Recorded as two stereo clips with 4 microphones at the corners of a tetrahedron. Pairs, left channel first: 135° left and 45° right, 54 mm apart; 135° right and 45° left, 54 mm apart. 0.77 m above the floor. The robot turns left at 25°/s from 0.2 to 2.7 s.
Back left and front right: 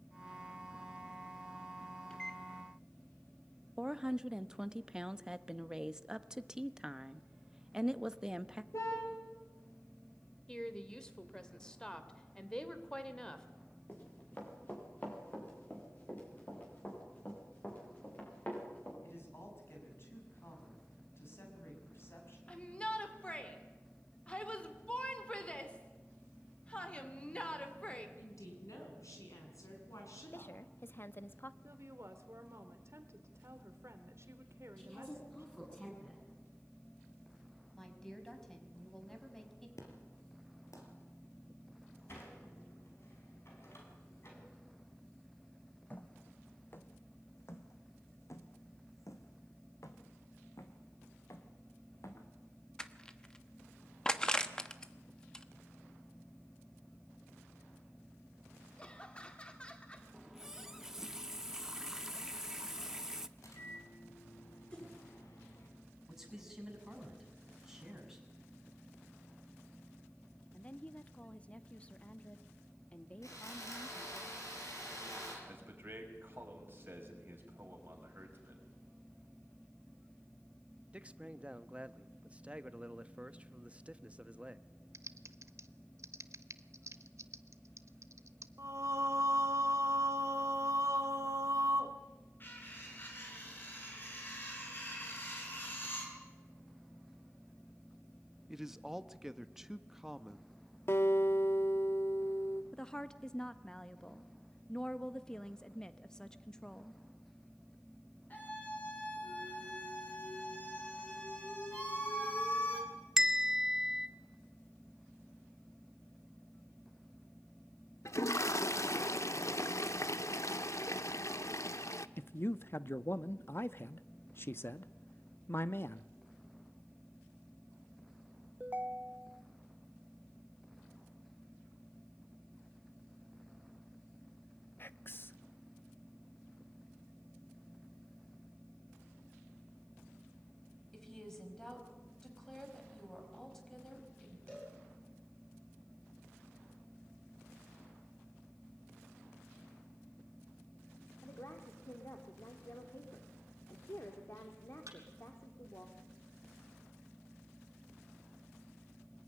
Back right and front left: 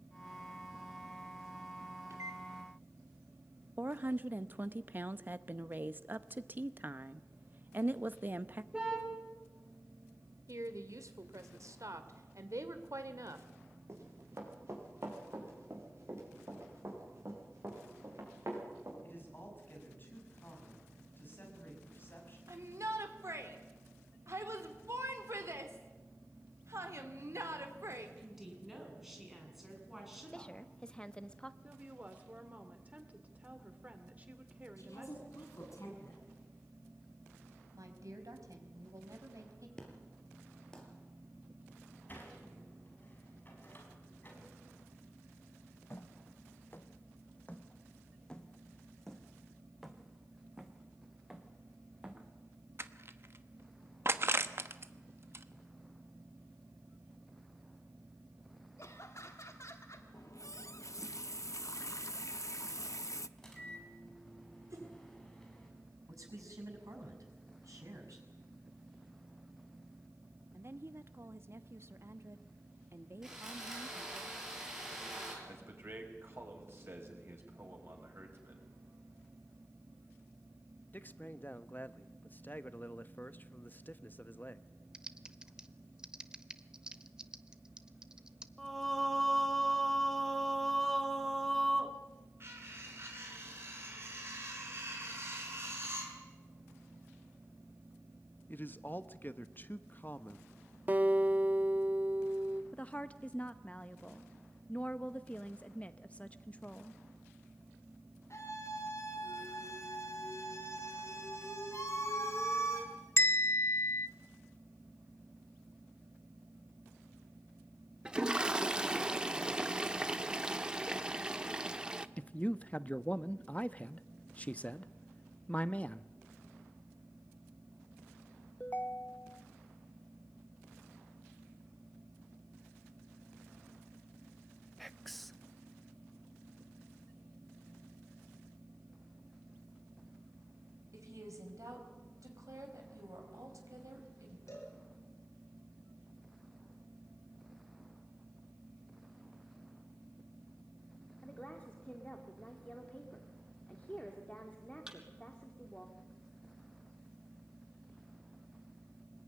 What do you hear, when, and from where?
2.1 s a microwave: 60° left, 1.7 m; by 2.4 s 50° left, 1.7 m
3.8 s a woman speaking: 25° left, 0.8 m
8.7 s a car horn: 115° left, 6 m
10.5 s a woman speaking: 60° left, 2 m
13.9 s running footsteps: 80° left, 6 m; by 18.9 s 85° left, 9.5 m
19.0 s a man speaking: 175° left, 6 m
22.5 s a shout: 70° left, 3 m
28.2 s a woman speaking: 130° left, 6.5 m
30.3 s a woman speaking: 155° left, 0.9 m
31.6 s a woman speaking: 15° right, 3 m
34.8 s a woman speaking: 155° right, 7.5 m
37.8 s a woman speaking: 55° left, 4 m
39.8 s an explosion: 150° left, 4.5 m
42.1 s a sliding door: 170° left, 6 m
45.9 s footsteps: 165° right, 1.7 m; by 52.3 s 120° left, 3.5 m
52.8 s crushing: 65° left, 1.1 m
58.8 s laughter: 155° right, 1.4 m
60.1 s a running tap: 125° right, 0.6 m
63.4 s a microwave: 145° left, 5.5 m
64.7 s a whoosh: 65° left, 9 m
66.1 s a man speaking: 40° left, 6.5 m
70.5 s a woman speaking: 75° left, 0.9 m
73.2 s sawing: 125° left, 7 m
75.5 s a man speaking: 5° left, 5.5 m
80.9 s a man speaking: 100° right, 0.9 m
84.9 s typing on a keyboard: 30° right, 0.9 m
88.6 s singing: 50° right, 1.6 m
92.4 s cutlery clinking: 85° left, 5.5 m
98.5 s a man speaking: 125° right, 0.9 m
100.9 s a guitar: 100° left, 0.9 m
102.7 s a woman speaking: 165° right, 0.7 m
108.3 s a scream: 165° right, 7 m
113.2 s a bell: 120° right, 1.1 m
118.0 s a toilet flushing: 120° left, 0.8 m
122.2 s a man speaking: 165° left, 0.7 m
128.6 s a ringtone: 90° right, 0.6 m
134.8 s whispering: 140° left, 0.6 m
140.9 s a woman speaking: 55° left, 5 m
144.5 s a cowbell: 160° right, 10 m
151.2 s a woman speaking: 160° left, 1.9 m
154.9 s a thud: 30° right, 4 m